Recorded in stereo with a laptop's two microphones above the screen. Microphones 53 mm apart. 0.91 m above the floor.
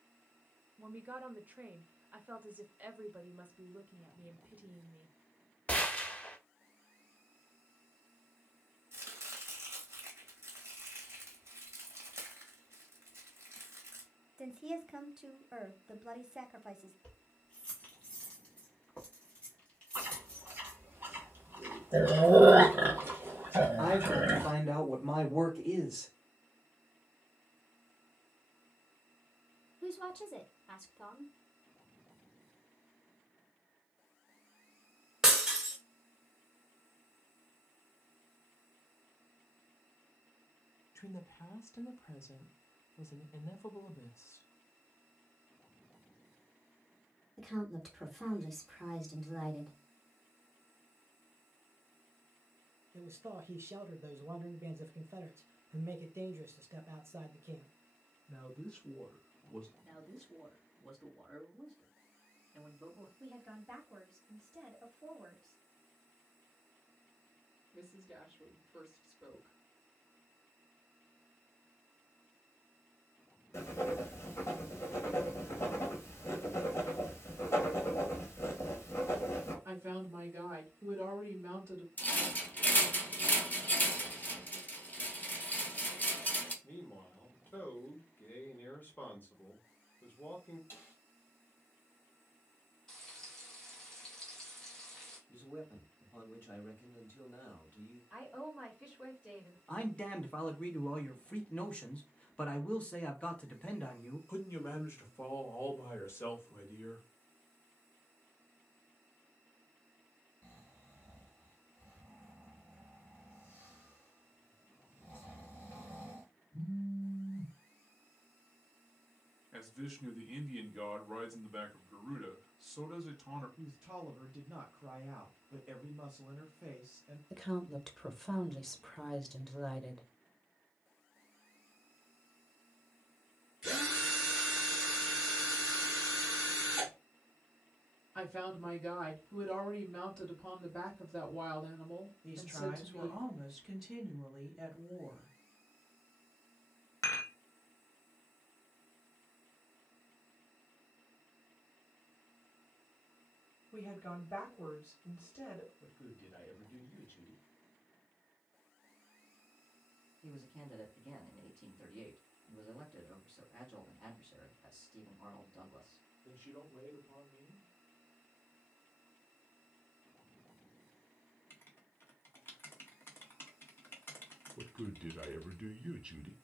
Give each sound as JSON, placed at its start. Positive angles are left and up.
{"t": 0.8, "sound": "a woman speaking", "side_deg": -30, "distance_m": 0.6}
{"t": 5.7, "sound": "a gunshot", "side_deg": 25, "distance_m": 0.6}
{"t": 8.9, "sound": "chopping", "side_deg": -50, "distance_m": 1.1}
{"t": 14.4, "sound": "a woman speaking", "side_deg": -10, "distance_m": 0.7}
{"t": 17.0, "sound": "keys jangling", "side_deg": 20, "distance_m": 0.9}
{"t": 19.9, "sound": "chewing", "side_deg": -40, "distance_m": 0.9}
{"t": 23.8, "sound": "a man speaking", "side_deg": -5, "distance_m": 1.4}
{"t": 29.8, "sound": "a woman speaking", "side_deg": 15, "distance_m": 0.6}
{"t": 35.2, "sound": "breaking glass", "side_deg": -10, "distance_m": 0.8}
{"t": 41.0, "sound": "a woman speaking", "side_deg": 60, "distance_m": 0.6}
{"t": 47.4, "sound": "a woman speaking", "side_deg": 0, "distance_m": 1.6}
{"t": 52.9, "sound": "a man speaking", "side_deg": -55, "distance_m": 0.7}
{"t": 58.3, "sound": "a man speaking", "side_deg": 15, "distance_m": 0.6}
{"t": 59.8, "sound": "a man speaking", "side_deg": 5, "distance_m": 1.4}
{"t": 63.2, "sound": "a woman speaking", "side_deg": 15, "distance_m": 1.7}
{"t": 67.7, "sound": "a woman speaking", "side_deg": -10, "distance_m": 1.7}
{"t": 73.5, "sound": "writing", "side_deg": 60, "distance_m": 0.9}
{"t": 79.7, "sound": "a woman speaking", "side_deg": -35, "distance_m": 1.2}
{"t": 82.0, "sound": "a rattle", "side_deg": 30, "distance_m": 0.7}
{"t": 86.6, "sound": "a man speaking", "side_deg": 35, "distance_m": 0.9}
{"t": 90.7, "sound": "a snare drum", "side_deg": 45, "distance_m": 1.6}
{"t": 92.9, "sound": "frying", "side_deg": 10, "distance_m": 0.9}
{"t": 95.3, "sound": "a man speaking", "side_deg": 40, "distance_m": 1.7}
{"t": 98.1, "sound": "a woman speaking", "side_deg": -25, "distance_m": 1.5}
{"t": 99.7, "sound": "a man speaking", "side_deg": 20, "distance_m": 0.7}
{"t": 104.3, "sound": "a man speaking", "side_deg": 55, "distance_m": 1.0}
{"t": 110.4, "sound": "snoring", "side_deg": 30, "distance_m": 1.5}
{"t": 116.5, "sound": "a phone buzzing", "side_deg": -15, "distance_m": 1.4}
{"t": 119.5, "sound": "a man speaking", "side_deg": -5, "distance_m": 0.8}
{"t": 123.6, "sound": "a man speaking", "side_deg": -15, "distance_m": 0.6}
{"t": 127.3, "sound": "a woman speaking", "side_deg": 5, "distance_m": 0.7}
{"t": 133.6, "sound": "a drill", "side_deg": -10, "distance_m": 1.2}
{"t": 138.2, "sound": "a woman speaking", "side_deg": 15, "distance_m": 1.3}
{"t": 142.2, "sound": "a woman speaking", "side_deg": -5, "distance_m": 1.1}
{"t": 147.0, "sound": "dishes clattering", "side_deg": 80, "distance_m": 0.7}
{"t": 153.7, "sound": "a woman speaking", "side_deg": 50, "distance_m": 1.4}
{"t": 155.8, "sound": "a man speaking", "side_deg": 40, "distance_m": 1.7}
{"t": 160.2, "sound": "a man speaking", "side_deg": 15, "distance_m": 1.2}
{"t": 166.2, "sound": "a man speaking", "side_deg": 35, "distance_m": 1.3}
{"t": 171.5, "sound": "writing", "side_deg": 45, "distance_m": 0.6}
{"t": 174.6, "sound": "a man speaking", "side_deg": -15, "distance_m": 0.7}